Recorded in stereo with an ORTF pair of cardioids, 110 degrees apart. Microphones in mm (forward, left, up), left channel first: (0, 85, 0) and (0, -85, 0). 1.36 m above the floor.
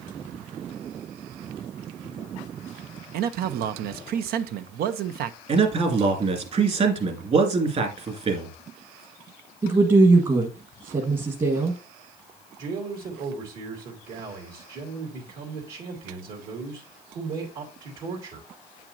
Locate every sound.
3.1 s a man speaking: 70° right, 0.6 m
5.5 s a man speaking: 40° right, 2 m
9.6 s a woman speaking: 25° right, 1.3 m
12.6 s a man speaking: 65° right, 2.5 m